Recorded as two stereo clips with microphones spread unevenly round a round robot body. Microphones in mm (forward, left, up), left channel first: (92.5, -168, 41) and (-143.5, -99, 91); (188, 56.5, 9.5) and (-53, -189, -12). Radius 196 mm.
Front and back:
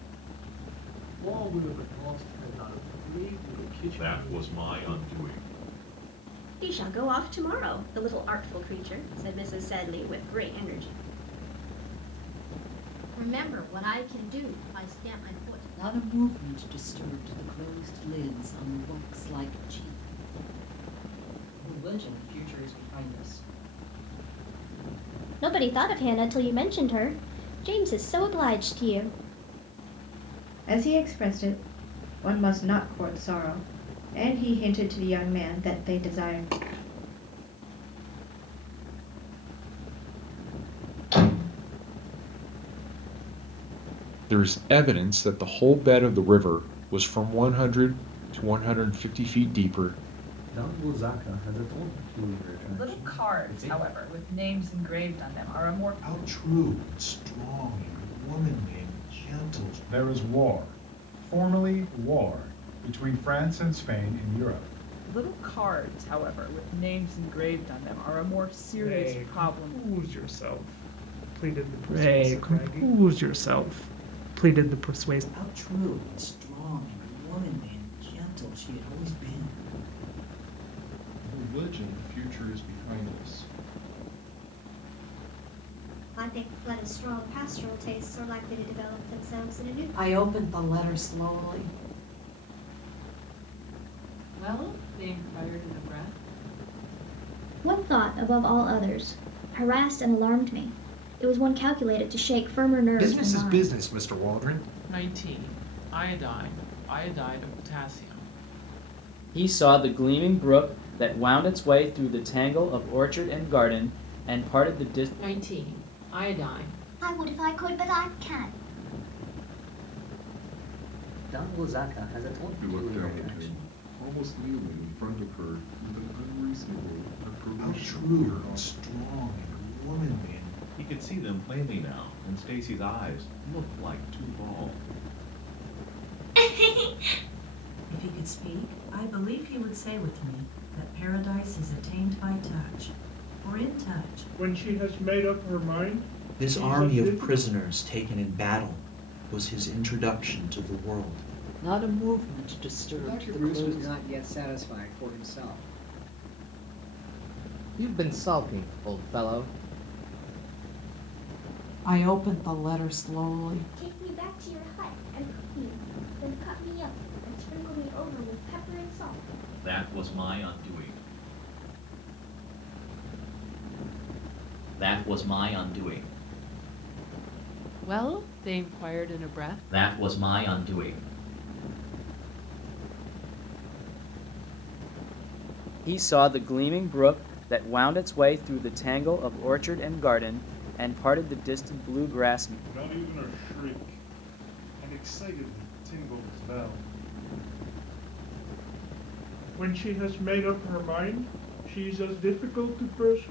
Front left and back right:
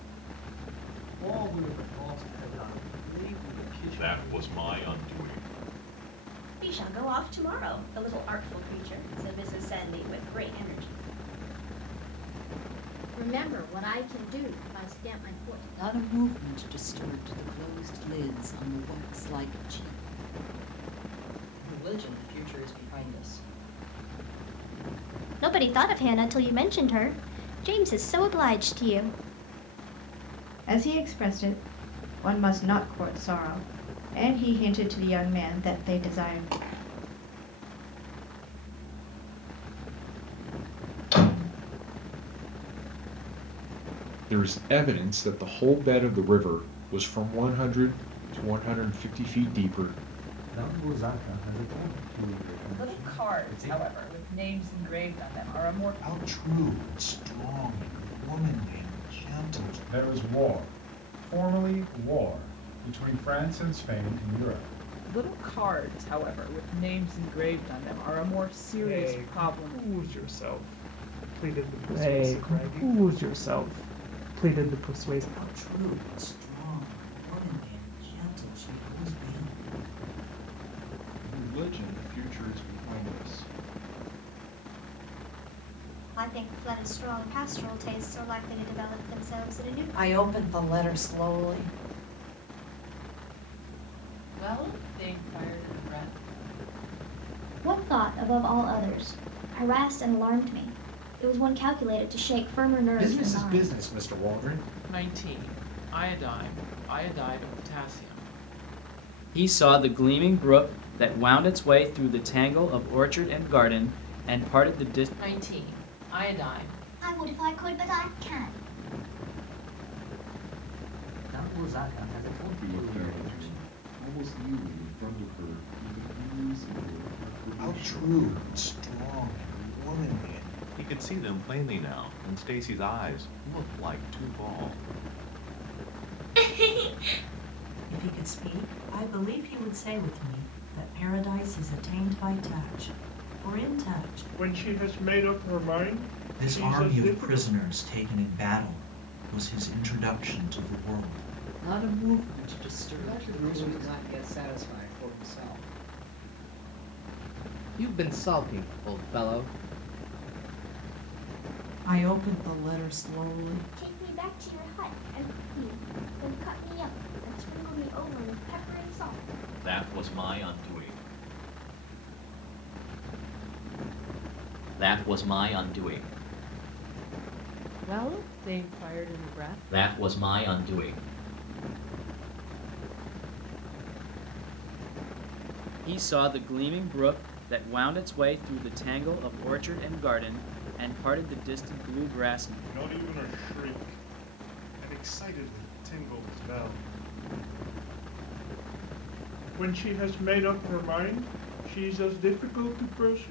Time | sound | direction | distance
1.2 | a man speaking | 20° left | 2.5 m
4.0 | a man speaking | 60° left | 2.5 m
6.6 | a woman speaking | 160° right | 2 m
13.2 | a woman speaking | 115° left | 1.1 m
15.8 | a woman speaking | 35° left | 1.3 m
21.6 | a man speaking | 60° left | 3 m
25.4 | a woman speaking | 35° left | 0.7 m
30.7 | a woman speaking | 20° left | 1.0 m
36.5 | a dropped coin | 150° right | 3 m
41.1 | a door slam | 50° left | 3 m
44.3 | a man speaking | 135° right | 0.7 m
50.5 | a man speaking | 165° right | 1.9 m
52.7 | a woman speaking | 165° right | 3.5 m
56.0 | a man speaking | 25° left | 3 m
59.9 | a man speaking | 160° right | 3.5 m
65.1 | a woman speaking | 15° right | 0.6 m
68.8 | a woman speaking | 15° right | 1.2 m
71.9 | a woman speaking | 155° left | 0.5 m
75.3 | a man speaking | 130° right | 3 m
81.2 | a man speaking | 110° left | 1.3 m
86.2 | a woman speaking | 45° left | 2.5 m
90.0 | a woman speaking | 85° left | 1.8 m
94.4 | a woman speaking | 80° left | 2 m
97.6 | a woman speaking | 145° right | 1.2 m
103.0 | a man speaking | 170° left | 0.9 m
104.9 | a woman speaking | 5° right | 1.4 m
109.3 | a man speaking | 35° left | 0.8 m
115.2 | a woman speaking | 55° left | 2.5 m
117.0 | a woman speaking | 150° right | 3.5 m
121.3 | a man speaking | 145° right | 2.0 m
122.6 | a man speaking | 170° left | 1.6 m
127.6 | a man speaking | 35° left | 2.0 m
130.8 | a man speaking | 45° left | 1.2 m
136.3 | a giggle | 165° left | 1.8 m
137.9 | a woman speaking | 25° left | 3 m
144.4 | a woman speaking | 90° left | 1.4 m
146.4 | a man speaking | 125° right | 2.5 m
151.6 | a woman speaking | 105° right | 1.2 m
153.0 | a man speaking | 135° right | 1.5 m
157.8 | a man speaking | 80° left | 0.5 m
161.8 | a woman speaking | 90° right | 1.3 m
163.8 | a woman speaking | 30° left | 1.1 m
169.6 | a man speaking | 95° left | 1.8 m
174.8 | a man speaking | 40° left | 1.3 m
177.9 | a woman speaking | 70° right | 0.7 m
179.7 | a man speaking | 10° left | 1.7 m
185.9 | a man speaking | 90° right | 0.6 m
192.7 | a man speaking | 50° left | 1.8 m
199.6 | a woman speaking | 65° left | 1.4 m